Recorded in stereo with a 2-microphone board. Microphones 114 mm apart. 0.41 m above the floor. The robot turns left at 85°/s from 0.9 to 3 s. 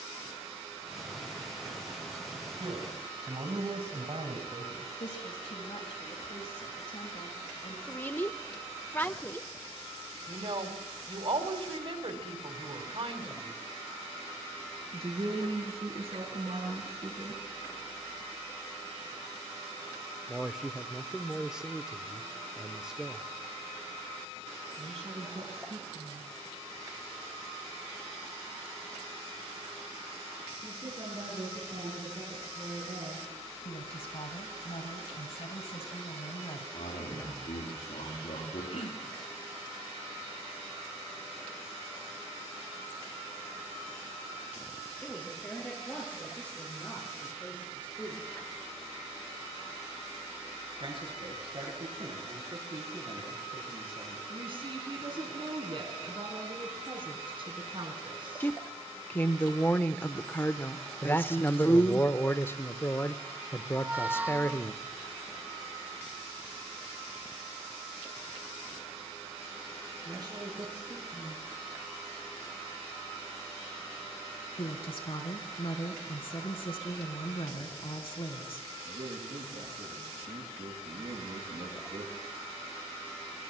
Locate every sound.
2.4 s a man speaking: 65° right, 2.5 m; by 4.9 s 110° right, 2.5 m
5.0 s a woman speaking: 65° left (ahead or behind), 3 m
7.9 s a woman speaking: 20° left (ahead or behind), 0.8 m
10.3 s a woman speaking: 60° right (ahead or behind), 2.5 m
14.9 s a woman speaking: 55° right (ahead or behind), 3.5 m
20.3 s a man speaking: 5° right (ahead or behind), 0.9 m
24.8 s a woman speaking: 60° right (ahead or behind), 4.5 m
30.6 s a woman speaking: 40° right (ahead or behind), 8 m
33.6 s a woman speaking: 60° left (ahead or behind), 3 m
36.7 s a man speaking: 75° left (ahead or behind), 6 m
38.7 s throat clearing: 80° left, 2.5 m
45.0 s a woman speaking: 15° left (ahead or behind), 6.5 m
50.8 s a man speaking: 50° right (ahead or behind), 7.5 m
54.3 s a woman speaking: 45° right (ahead or behind), 3.5 m
58.4 s a woman speaking: 20° left (ahead or behind), 0.7 m
61.0 s a man speaking: 20° left (ahead or behind), 0.8 m
63.7 s a squeak: 15° right (ahead or behind), 0.7 m
70.0 s a woman speaking: 35° right (ahead or behind), 7 m
74.6 s a woman speaking: 55° left (ahead or behind), 3.5 m
78.8 s a man speaking: 65° right (ahead or behind), 8 m